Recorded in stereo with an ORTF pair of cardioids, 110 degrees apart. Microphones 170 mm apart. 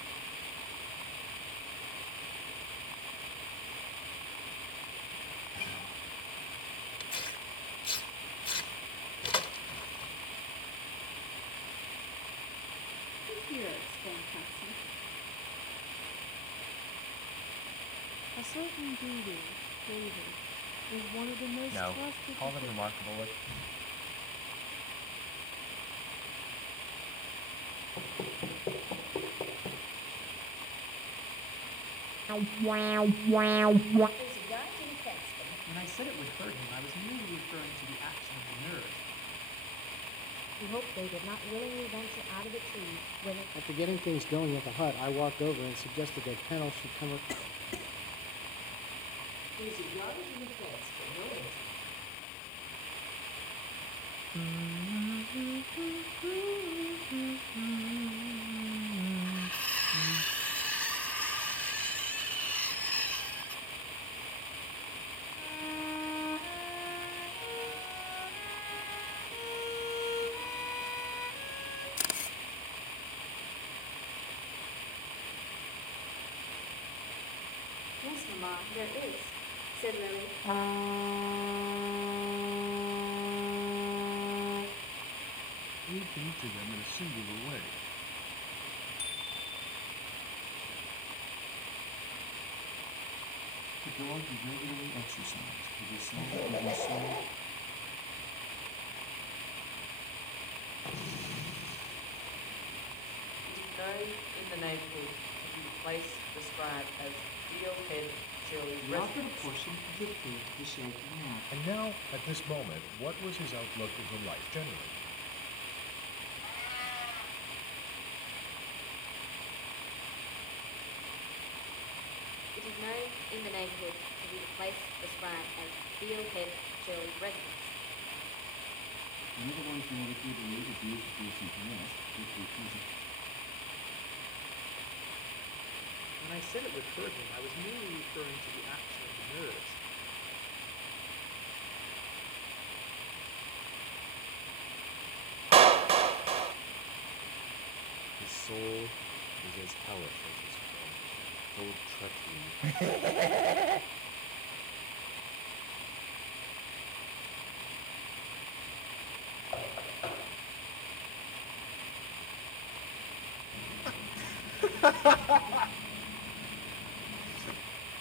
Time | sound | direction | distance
5.5 | a guitar | 55° left | 6.5 m
7.0 | tearing paper | 30° left | 0.9 m
13.2 | a woman speaking | 40° left | 3.5 m
18.4 | a woman speaking | 45° left | 0.5 m
21.7 | a man speaking | 20° left | 0.9 m
23.4 | a thud | 70° left | 2.5 m
28.0 | footsteps | 70° left | 4.5 m
32.3 | an alarm | 10° right | 0.6 m
34.2 | a woman speaking | 50° left | 2.5 m
35.7 | a man speaking | 45° left | 2.5 m
40.6 | a woman speaking | 25° left | 0.9 m
43.5 | a man speaking | 35° left | 0.6 m
47.3 | a cough | 70° left | 2 m
49.6 | a woman speaking | 50° left | 5 m
54.3 | singing | 5° right | 0.7 m
59.2 | cutlery clinking | 10° left | 0.9 m
65.4 | a violin | 20° left | 1.0 m
72.0 | a camera shutter | 50° left | 1.0 m
78.0 | a woman speaking | 65° left | 4 m
80.4 | a trumpet | 40° left | 2.5 m
85.9 | a man speaking | 15° left | 0.9 m
89.0 | a bicycle bell | 70° left | 5.5 m
93.8 | a man speaking | 40° left | 2 m
96.2 | laughter | 60° left | 5.5 m
100.8 | an explosion | 40° left | 0.8 m
103.5 | a woman speaking | 55° left | 3.5 m
108.8 | a woman speaking | 45° left | 3.5 m
111.5 | a man speaking | 40° left | 1.3 m
116.4 | a cat meowing | 60° left | 6.5 m
122.5 | a woman speaking | 60° left | 2.5 m
129.4 | a man speaking | 45° left | 2.5 m
136.2 | a man speaking | 60° left | 1.6 m
145.5 | a clap | 35° right | 0.5 m
148.2 | a man speaking | 35° left | 0.8 m
152.6 | laughter | 55° right | 0.6 m
159.5 | knocking | 55° left | 4.5 m
163.5 | laughter | 60° left | 1.0 m